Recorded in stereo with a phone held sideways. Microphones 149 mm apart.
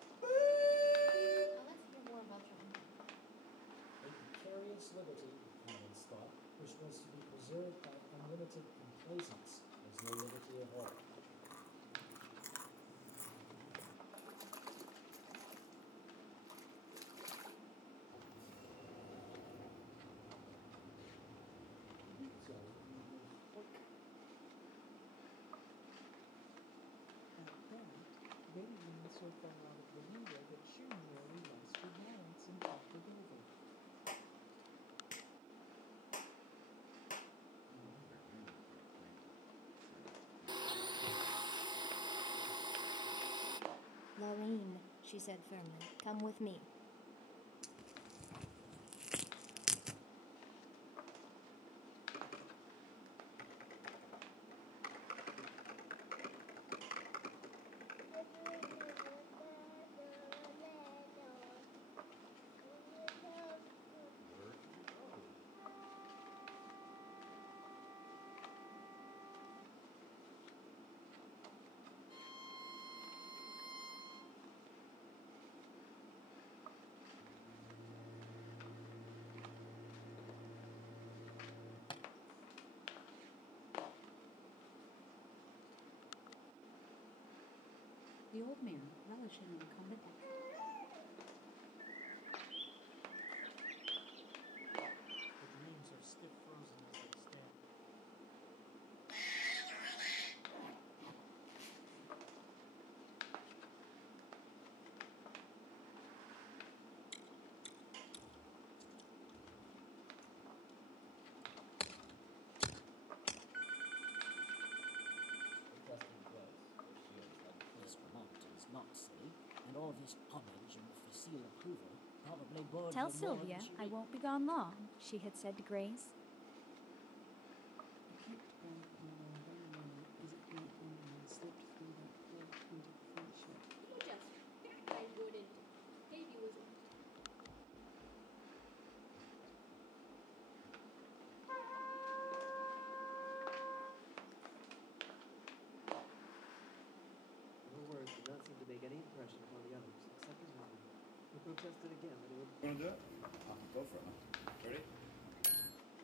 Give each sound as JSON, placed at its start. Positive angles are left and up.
{"t": 0.2, "sound": "a scream", "side_deg": 55, "distance_m": 1.7}
{"t": 1.6, "sound": "a woman speaking", "side_deg": 55, "distance_m": 5.5}
{"t": 4.0, "sound": "a man speaking", "side_deg": 50, "distance_m": 5.5}
{"t": 10.0, "sound": "chewing", "side_deg": 15, "distance_m": 0.8}
{"t": 14.1, "sound": "a splash", "side_deg": -25, "distance_m": 1.1}
{"t": 18.1, "sound": "a sliding door", "side_deg": 85, "distance_m": 2.5}
{"t": 22.1, "sound": "a man speaking", "side_deg": 10, "distance_m": 4.5}
{"t": 23.7, "sound": "tapping", "side_deg": 65, "distance_m": 10.0}
{"t": 27.4, "sound": "a woman speaking", "side_deg": 80, "distance_m": 1.4}
{"t": 34.1, "sound": "a clap", "side_deg": 60, "distance_m": 1.1}
{"t": 37.7, "sound": "a man speaking", "side_deg": 75, "distance_m": 9.0}
{"t": 40.5, "sound": "a blender", "side_deg": -30, "distance_m": 0.7}
{"t": 44.2, "sound": "a woman speaking", "side_deg": 50, "distance_m": 0.8}
{"t": 47.6, "sound": "tearing paper", "side_deg": -5, "distance_m": 0.6}
{"t": 52.1, "sound": "typing on a keyboard", "side_deg": 80, "distance_m": 3.5}
{"t": 58.1, "sound": "singing", "side_deg": 25, "distance_m": 2.5}
{"t": 64.2, "sound": "a man speaking", "side_deg": 5, "distance_m": 4.5}
{"t": 65.5, "sound": "a flute", "side_deg": -25, "distance_m": 1.2}
{"t": 72.1, "sound": "a violin", "side_deg": -35, "distance_m": 1.9}
{"t": 77.2, "sound": "a microwave", "side_deg": 60, "distance_m": 8.0}
{"t": 81.9, "sound": "tapping", "side_deg": 35, "distance_m": 1.7}
{"t": 88.3, "sound": "a woman speaking", "side_deg": 60, "distance_m": 2.0}
{"t": 90.2, "sound": "a baby crying", "side_deg": 60, "distance_m": 5.0}
{"t": 91.8, "sound": "a bird", "side_deg": -50, "distance_m": 0.9}
{"t": 95.4, "sound": "a man speaking", "side_deg": 25, "distance_m": 1.3}
{"t": 99.1, "sound": "a shout", "side_deg": 80, "distance_m": 3.5}
{"t": 100.5, "sound": "a zipper", "side_deg": 50, "distance_m": 7.5}
{"t": 107.1, "sound": "chewing", "side_deg": 40, "distance_m": 2.5}
{"t": 113.5, "sound": "a phone ringing", "side_deg": -5, "distance_m": 3.0}
{"t": 115.7, "sound": "a man speaking", "side_deg": 50, "distance_m": 5.5}
{"t": 117.8, "sound": "a man speaking", "side_deg": 35, "distance_m": 0.8}
{"t": 122.9, "sound": "a woman speaking", "side_deg": 0, "distance_m": 0.7}
{"t": 128.1, "sound": "a woman speaking", "side_deg": -70, "distance_m": 1.4}
{"t": 133.8, "sound": "a woman speaking", "side_deg": -70, "distance_m": 3.5}
{"t": 136.9, "sound": "running footsteps", "side_deg": -35, "distance_m": 1.9}
{"t": 141.5, "sound": "a trumpet", "side_deg": 25, "distance_m": 7.5}
{"t": 147.7, "sound": "a man speaking", "side_deg": 20, "distance_m": 1.8}
{"t": 152.6, "sound": "a bicycle bell", "side_deg": 70, "distance_m": 2.0}